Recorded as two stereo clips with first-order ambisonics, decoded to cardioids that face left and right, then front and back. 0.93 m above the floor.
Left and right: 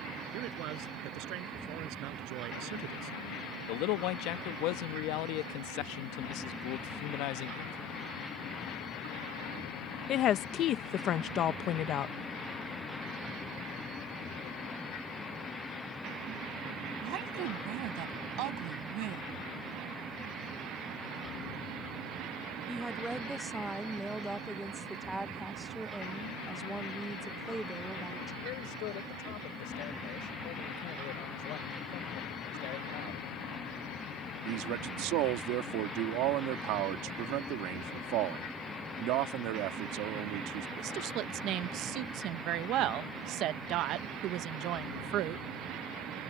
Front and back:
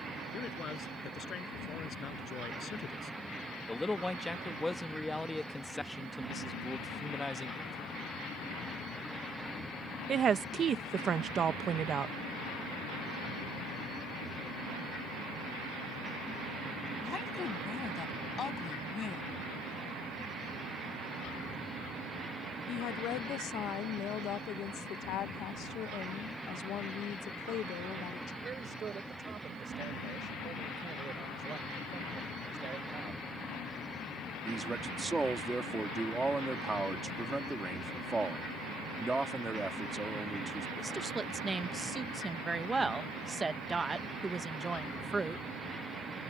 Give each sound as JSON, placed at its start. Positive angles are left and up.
{"t": 0.3, "sound": "a man speaking", "azimuth_deg": -60}
{"t": 3.7, "sound": "a man speaking", "azimuth_deg": 80}
{"t": 10.1, "sound": "a woman speaking", "azimuth_deg": 125}
{"t": 17.0, "sound": "a woman speaking", "azimuth_deg": -65}
{"t": 22.7, "sound": "a woman speaking", "azimuth_deg": -10}
{"t": 28.4, "sound": "a man speaking", "azimuth_deg": 115}
{"t": 34.5, "sound": "a man speaking", "azimuth_deg": -100}
{"t": 40.8, "sound": "a woman speaking", "azimuth_deg": -105}